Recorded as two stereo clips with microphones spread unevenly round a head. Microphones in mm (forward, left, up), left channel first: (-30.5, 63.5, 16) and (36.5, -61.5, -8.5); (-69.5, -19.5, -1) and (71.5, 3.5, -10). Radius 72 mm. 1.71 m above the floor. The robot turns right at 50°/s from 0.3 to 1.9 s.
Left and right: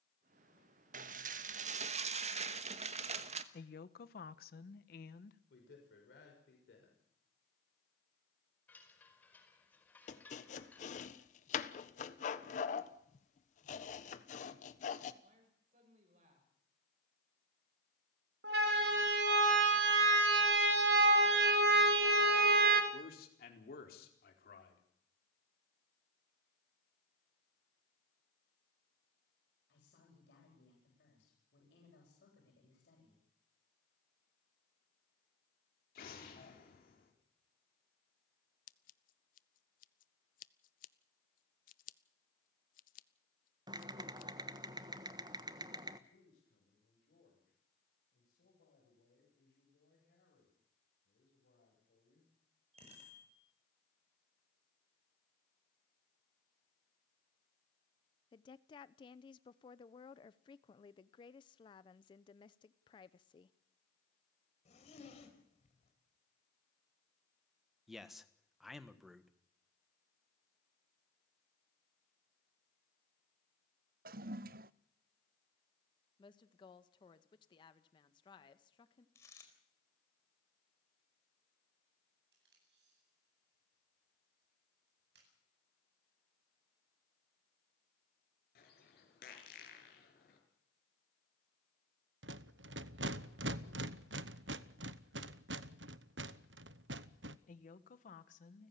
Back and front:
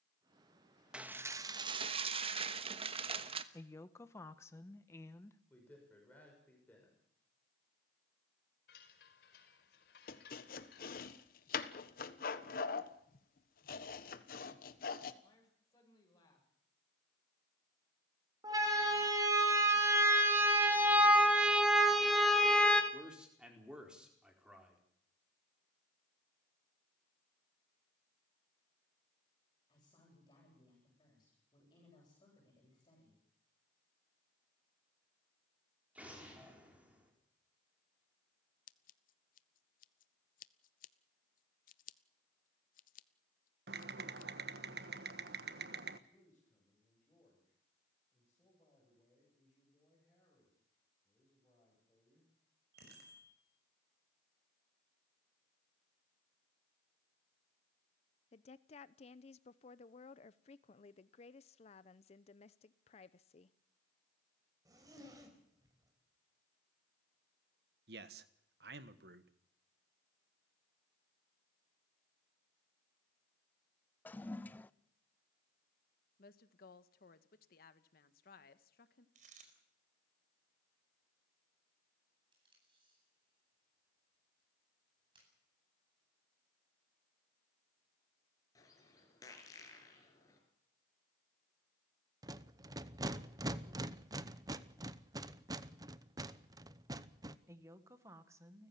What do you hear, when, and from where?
0.9 s dishes clattering: 75° right, 1.1 m; by 3.4 s 25° right, 1.1 m
3.5 s a woman speaking: 120° left, 1.3 m
5.5 s a man speaking: 110° left, 6 m
8.7 s a chime: 165° right, 5 m
10.1 s chopping: 160° left, 1.3 m
15.2 s a man speaking: 105° right, 9 m
18.4 s a siren: 55° right, 4.5 m; by 22.8 s 90° right, 2.5 m
22.9 s a man speaking: 95° left, 4.5 m
29.7 s a woman speaking: 125° left, 9 m
36.0 s an explosion: 90° left, 4 m
38.7 s scissors: 155° left, 0.7 m
43.7 s typing on a keyboard: 5° left, 1.4 m
46.1 s a man speaking: 110° left, 8 m
52.7 s a bicycle bell: 10° right, 6.5 m
58.3 s a woman speaking: 160° left, 0.7 m
64.7 s a zipper: 80° left, 4.5 m
67.9 s a man speaking: 30° left, 1.4 m
74.0 s a toilet flushing: 95° right, 0.6 m
76.2 s a woman speaking: 175° left, 1.5 m
79.2 s a dropped coin: 50° left, 4 m
82.3 s tape being pulled: 50° right, 9.5 m
88.5 s a bird: 125° left, 5 m
92.2 s a rattle: 55° right, 0.8 m
97.5 s a woman speaking: 80° left, 1.7 m